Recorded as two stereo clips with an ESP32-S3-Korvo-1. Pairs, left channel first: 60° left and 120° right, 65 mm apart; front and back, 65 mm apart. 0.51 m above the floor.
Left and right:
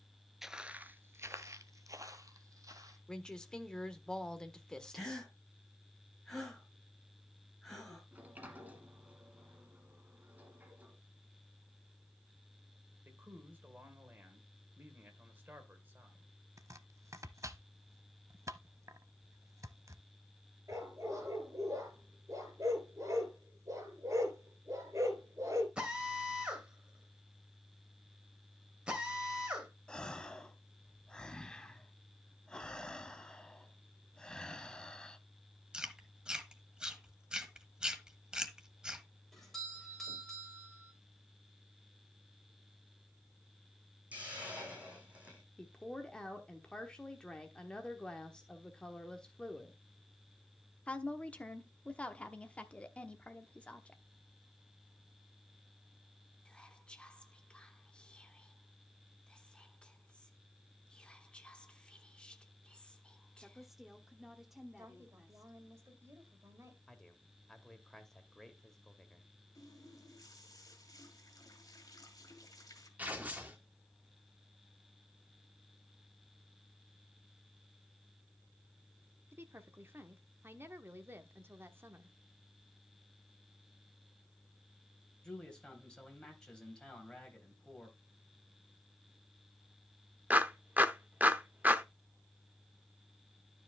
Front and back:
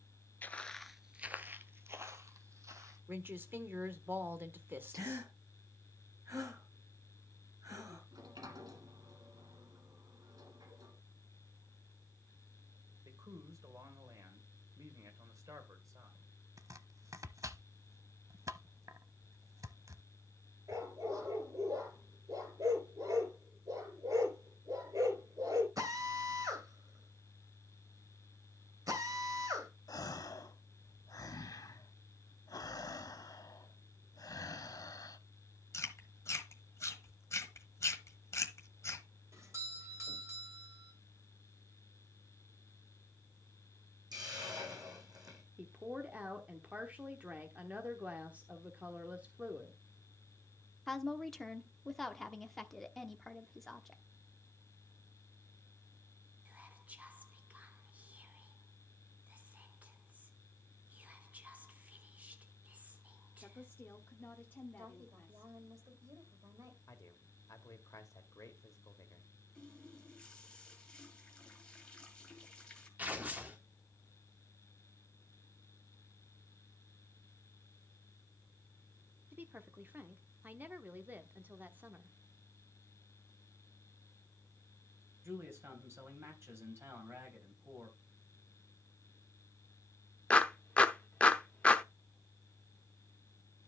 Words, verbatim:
Wrenches fingers balled into fists. They cruised along the land, leaving it on the starboard side. He poured out and partially drank another glass of the colorless fluid. Cosmo returned without having affected any part of his object. You have just begun hearing the sentence. You have just finished listening to... Pepper Steele could not attend that Don't inquest. Don't be that young and must look beautiful by night. I do. I believe Christ had great physical vigor. To be perfectly frank, I never really lived until that summer. Julius found him selling matches in town, ragged and poor.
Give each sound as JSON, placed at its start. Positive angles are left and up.
{"t": 0.4, "sound": "footsteps", "azimuth_deg": -40, "distance_m": 0.5}
{"t": 3.1, "sound": "a woman speaking", "azimuth_deg": 135, "distance_m": 1.1}
{"t": 4.9, "sound": "a gasp", "azimuth_deg": 145, "distance_m": 4.0}
{"t": 8.1, "sound": "a sliding door", "azimuth_deg": 175, "distance_m": 1.5}
{"t": 13.1, "sound": "a man speaking", "azimuth_deg": -175, "distance_m": 2.5}
{"t": 16.6, "sound": "chopping", "azimuth_deg": -150, "distance_m": 0.5}
{"t": 20.7, "sound": "a dog barking", "azimuth_deg": -155, "distance_m": 2.5}
{"t": 25.8, "sound": "a drill", "azimuth_deg": 165, "distance_m": 2.5}
{"t": 29.9, "sound": "a gasp", "azimuth_deg": -15, "distance_m": 0.7}
{"t": 35.7, "sound": "chewing", "azimuth_deg": -45, "distance_m": 1.3}
{"t": 39.3, "sound": "a doorbell", "azimuth_deg": 145, "distance_m": 3.0}
{"t": 44.1, "sound": "a hiss", "azimuth_deg": 170, "distance_m": 5.5}
{"t": 45.6, "sound": "a woman speaking", "azimuth_deg": 125, "distance_m": 1.1}
{"t": 50.9, "sound": "a woman speaking", "azimuth_deg": 80, "distance_m": 0.9}
{"t": 56.5, "sound": "whispering", "azimuth_deg": 125, "distance_m": 1.1}
{"t": 63.4, "sound": "a woman speaking", "azimuth_deg": -35, "distance_m": 0.9}
{"t": 64.8, "sound": "a woman speaking", "azimuth_deg": -160, "distance_m": 2.5}
{"t": 66.9, "sound": "a man speaking", "azimuth_deg": -25, "distance_m": 1.6}
{"t": 69.5, "sound": "a running tap", "azimuth_deg": 75, "distance_m": 1.9}
{"t": 73.0, "sound": "tearing paper", "azimuth_deg": -150, "distance_m": 1.4}
{"t": 79.3, "sound": "a woman speaking", "azimuth_deg": -140, "distance_m": 0.9}
{"t": 85.2, "sound": "a man speaking", "azimuth_deg": 135, "distance_m": 3.0}
{"t": 90.3, "sound": "a clap", "azimuth_deg": -65, "distance_m": 0.7}